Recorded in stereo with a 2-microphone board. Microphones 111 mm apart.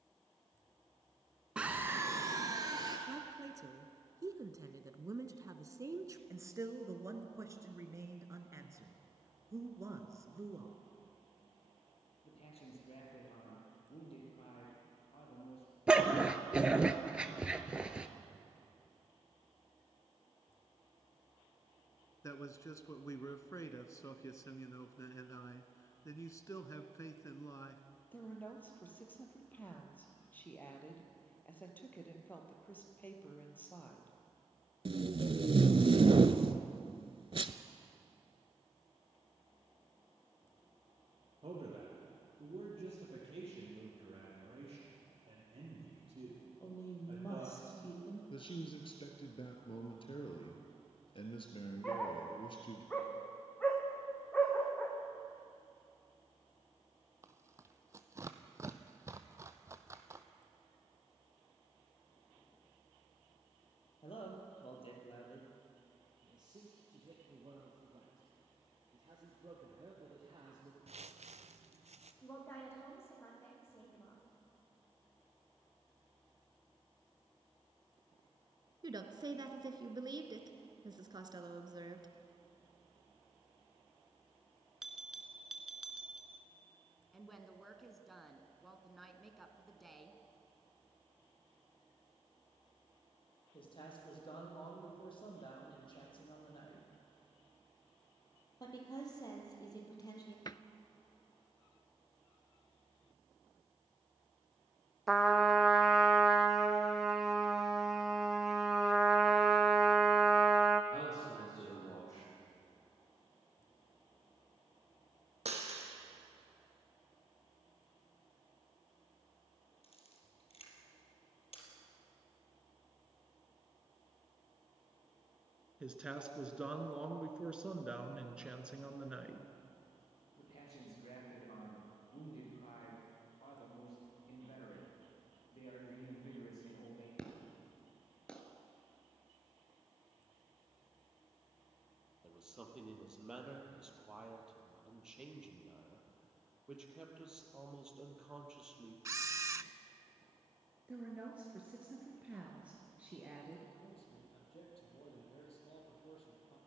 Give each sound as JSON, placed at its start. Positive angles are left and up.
{"t": 1.6, "sound": "a scream", "side_deg": -10, "distance_m": 1.1}
{"t": 3.1, "sound": "a woman speaking", "side_deg": -30, "distance_m": 1.3}
{"t": 6.3, "sound": "a man speaking", "side_deg": -30, "distance_m": 1.8}
{"t": 12.2, "sound": "a man speaking", "side_deg": 65, "distance_m": 4.0}
{"t": 15.9, "sound": "a dog barking", "side_deg": -10, "distance_m": 1.1}
{"t": 22.2, "sound": "a man speaking", "side_deg": 30, "distance_m": 1.1}
{"t": 28.1, "sound": "a woman speaking", "side_deg": 15, "distance_m": 3.0}
{"t": 34.9, "sound": "tape being pulled", "side_deg": -55, "distance_m": 0.7}
{"t": 41.4, "sound": "a man speaking", "side_deg": -50, "distance_m": 4.0}
{"t": 46.6, "sound": "a woman speaking", "side_deg": 25, "distance_m": 4.0}
{"t": 48.3, "sound": "a man speaking", "side_deg": 50, "distance_m": 2.0}
{"t": 51.8, "sound": "a dog barking", "side_deg": 15, "distance_m": 3.5}
{"t": 57.2, "sound": "tearing paper", "side_deg": -30, "distance_m": 1.0}
{"t": 64.0, "sound": "a man speaking", "side_deg": 55, "distance_m": 4.0}
{"t": 66.2, "sound": "a man speaking", "side_deg": -40, "distance_m": 3.0}
{"t": 70.9, "sound": "footsteps", "side_deg": -70, "distance_m": 0.8}
{"t": 72.2, "sound": "a woman speaking", "side_deg": 25, "distance_m": 7.0}
{"t": 78.8, "sound": "a woman speaking", "side_deg": -40, "distance_m": 1.8}
{"t": 84.8, "sound": "a bell", "side_deg": -5, "distance_m": 1.4}
{"t": 87.1, "sound": "a woman speaking", "side_deg": 0, "distance_m": 1.6}
{"t": 93.5, "sound": "a man speaking", "side_deg": 50, "distance_m": 6.0}
{"t": 98.6, "sound": "a woman speaking", "side_deg": 35, "distance_m": 4.5}
{"t": 100.5, "sound": "a cupboard door", "side_deg": 40, "distance_m": 0.5}
{"t": 105.1, "sound": "a trumpet", "side_deg": 0, "distance_m": 1.4}
{"t": 110.9, "sound": "a man speaking", "side_deg": 30, "distance_m": 5.5}
{"t": 115.5, "sound": "breaking glass", "side_deg": -75, "distance_m": 3.0}
{"t": 119.8, "sound": "a camera shutter", "side_deg": 65, "distance_m": 3.5}
{"t": 125.8, "sound": "a man speaking", "side_deg": -10, "distance_m": 2.0}
{"t": 130.4, "sound": "a man speaking", "side_deg": 80, "distance_m": 8.5}
{"t": 137.2, "sound": "an explosion", "side_deg": 10, "distance_m": 2.5}
{"t": 142.2, "sound": "a man speaking", "side_deg": -10, "distance_m": 3.5}
{"t": 149.1, "sound": "a camera shutter", "side_deg": -30, "distance_m": 0.5}
{"t": 150.9, "sound": "a woman speaking", "side_deg": -15, "distance_m": 2.5}
{"t": 153.8, "sound": "a man speaking", "side_deg": 60, "distance_m": 5.5}